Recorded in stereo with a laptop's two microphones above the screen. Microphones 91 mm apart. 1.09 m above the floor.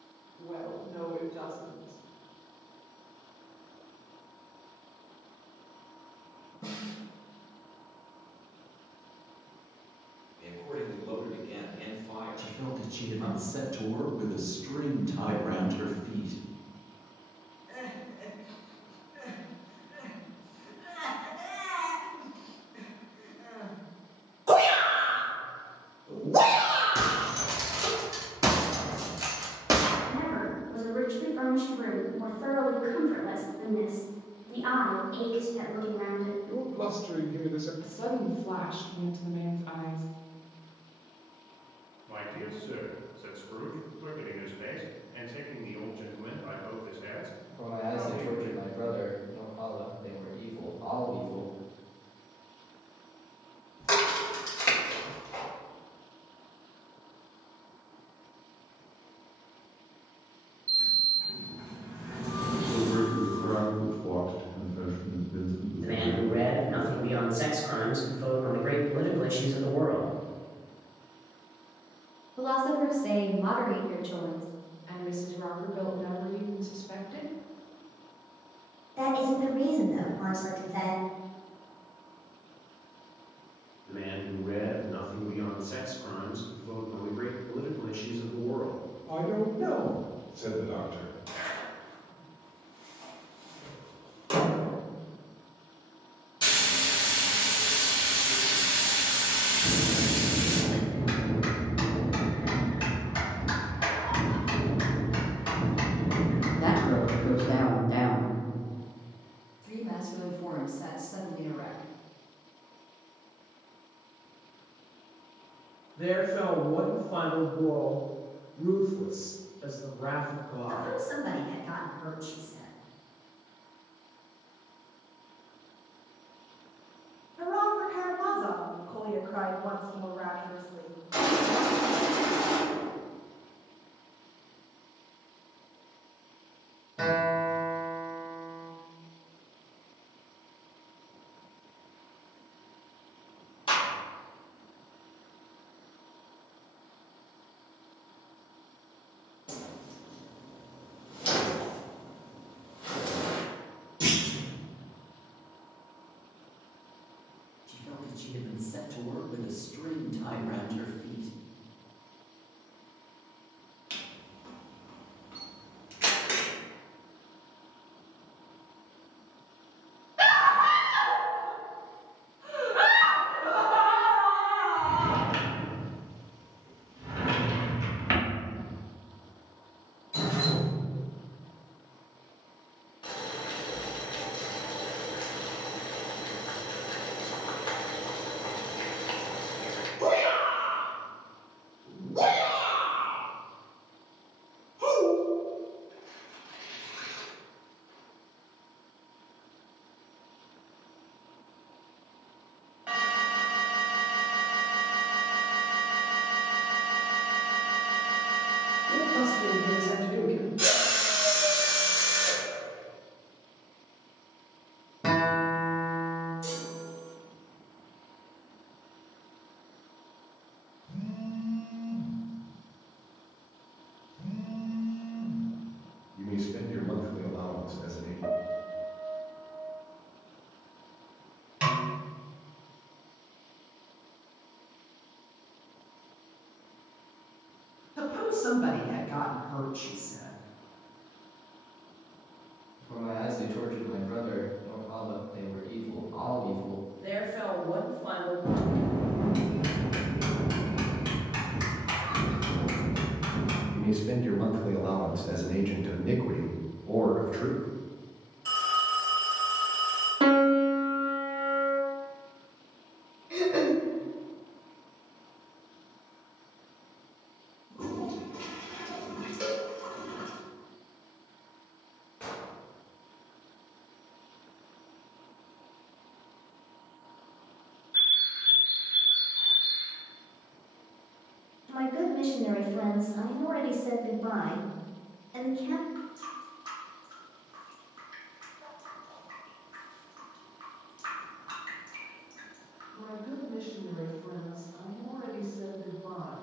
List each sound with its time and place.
0.4 s a woman speaking: 20° right (ahead or behind), 1.8 m
6.6 s a snare drum: 40° left (ahead or behind), 2.0 m
10.4 s a man speaking: 10° right (ahead or behind), 1.6 m
12.4 s a woman speaking: 35° right (ahead or behind), 0.8 m
17.7 s crying: 5° left (ahead or behind), 1.0 m
24.5 s a shout: 35° right (ahead or behind), 1.5 m
26.9 s breaking glass: 40° right (ahead or behind), 0.6 m
30.1 s a woman speaking: 30° right (ahead or behind), 1.7 m
36.5 s a man speaking: 25° right (ahead or behind), 1.3 m
37.8 s a woman speaking: 85° left, 0.6 m
42.1 s a man speaking: 60° right (ahead or behind), 0.8 m
47.5 s a man speaking: 45° left (ahead or behind), 1.1 m
53.8 s a crack: 40° left (ahead or behind), 1.2 m
60.7 s a sliding door: 40° right (ahead or behind), 1.4 m
62.7 s a man speaking: 55° left (ahead or behind), 1.0 m
65.8 s a man speaking: 25° right (ahead or behind), 2.0 m
72.4 s a woman speaking: 5° right (ahead or behind), 0.9 m
74.9 s a woman speaking: 55° left (ahead or behind), 1.2 m
79.0 s a woman speaking: 35° right (ahead or behind), 1.8 m
83.9 s a man speaking: 30° left (ahead or behind), 0.9 m
89.1 s a man speaking: 40° right (ahead or behind), 1.4 m
91.3 s a zipper: 75° right (ahead or behind), 1.0 m
96.4 s frying: 55° left (ahead or behind), 1.1 m
99.6 s a bell: 70° left (ahead or behind), 1.0 m
106.6 s a man speaking: 45° left (ahead or behind), 0.5 m
109.6 s a woman speaking: 50° left (ahead or behind), 1.4 m
116.0 s a woman speaking: 65° left (ahead or behind), 1.1 m
120.7 s a woman speaking: 35° right (ahead or behind), 1.7 m
127.4 s a woman speaking: 5° right (ahead or behind), 1.0 m
131.1 s a gunshot: 40° right (ahead or behind), 1.1 m
137.0 s a guitar: 5° right (ahead or behind), 1.6 m
143.7 s a gunshot: 70° left (ahead or behind), 0.8 m
149.5 s a whoosh: 65° left (ahead or behind), 1.1 m
154.0 s a clunk: 55° right (ahead or behind), 1.3 m
157.7 s a woman speaking: 35° left (ahead or behind), 0.8 m
163.9 s a camera shutter: 25° right (ahead or behind), 1.1 m
170.2 s a scream: 35° right (ahead or behind), 1.9 m
174.8 s a drawer: 40° right (ahead or behind), 0.5 m
180.1 s dripping: 30° left (ahead or behind), 0.7 m
183.0 s boiling: 60° left (ahead or behind), 0.5 m
190.0 s a shout: 35° right (ahead or behind), 1.9 m
195.9 s tearing paper: 30° right (ahead or behind), 1.7 m
202.9 s an alarm: 15° right (ahead or behind), 1.1 m
208.9 s a man speaking: 35° left (ahead or behind), 0.9 m
210.6 s a drill: 15° right (ahead or behind), 1.1 m
215.0 s a guitar: centre (ahead or behind), 0.8 m
216.4 s a chime: 35° left (ahead or behind), 1.8 m
220.8 s a phone buzzing: 35° left (ahead or behind), 0.6 m
226.1 s a man speaking: 20° left (ahead or behind), 0.8 m
228.2 s a piano: 30° right (ahead or behind), 0.8 m
231.6 s a snare drum: 15° right (ahead or behind), 0.7 m
238.0 s a woman speaking: 20° left (ahead or behind), 0.7 m
242.8 s a man speaking: 40° left (ahead or behind), 1.9 m
247.0 s a woman speaking: 45° right (ahead or behind), 1.5 m
248.4 s a bell: 55° right (ahead or behind), 0.9 m
253.7 s a man speaking: 10° right (ahead or behind), 0.9 m
258.4 s a phone ringing: 35° left (ahead or behind), 1.8 m
260.2 s a piano: 75° right (ahead or behind), 0.6 m
263.3 s throat clearing: 20° right (ahead or behind), 0.5 m
267.7 s a toilet flushing: 20° left (ahead or behind), 0.6 m
269.4 s a cowbell: 15° right (ahead or behind), 0.5 m
272.2 s an explosion: 15° left (ahead or behind), 1.5 m
277.9 s a bird: 40° left (ahead or behind), 1.7 m
281.7 s a woman speaking: 80° right, 0.8 m
285.9 s a running tap: 55° right (ahead or behind), 0.7 m
292.9 s a woman speaking: 25° right (ahead or behind), 1.6 m